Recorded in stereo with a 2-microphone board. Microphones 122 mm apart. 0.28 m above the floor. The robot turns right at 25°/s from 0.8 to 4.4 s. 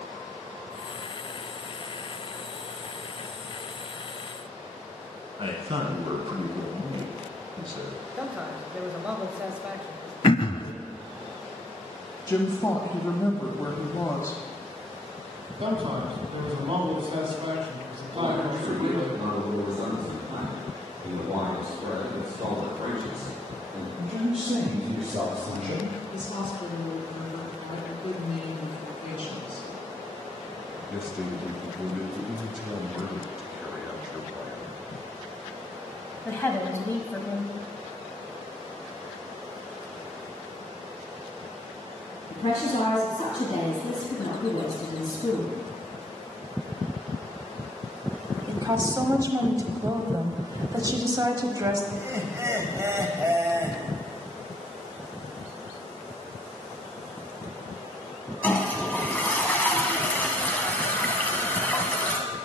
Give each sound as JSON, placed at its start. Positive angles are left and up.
{"t": 5.4, "sound": "a man speaking", "side_deg": -45, "distance_m": 1.9}
{"t": 8.2, "sound": "a man speaking", "side_deg": -10, "distance_m": 0.9}
{"t": 10.2, "sound": "throat clearing", "side_deg": 40, "distance_m": 0.5}
{"t": 12.3, "sound": "a woman speaking", "side_deg": 25, "distance_m": 1.7}
{"t": 15.6, "sound": "a man speaking", "side_deg": -50, "distance_m": 2.0}
{"t": 18.1, "sound": "a man speaking", "side_deg": -30, "distance_m": 5.5}
{"t": 24.0, "sound": "a man speaking", "side_deg": -55, "distance_m": 4.5}
{"t": 26.1, "sound": "a woman speaking", "side_deg": 45, "distance_m": 3.0}
{"t": 30.9, "sound": "a man speaking", "side_deg": -5, "distance_m": 1.1}
{"t": 36.2, "sound": "a woman speaking", "side_deg": 15, "distance_m": 1.3}
{"t": 42.3, "sound": "a woman speaking", "side_deg": 35, "distance_m": 2.5}
{"t": 48.5, "sound": "a woman speaking", "side_deg": -30, "distance_m": 1.2}
{"t": 51.9, "sound": "laughter", "side_deg": -25, "distance_m": 1.3}
{"t": 58.4, "sound": "a toilet flushing", "side_deg": 15, "distance_m": 1.2}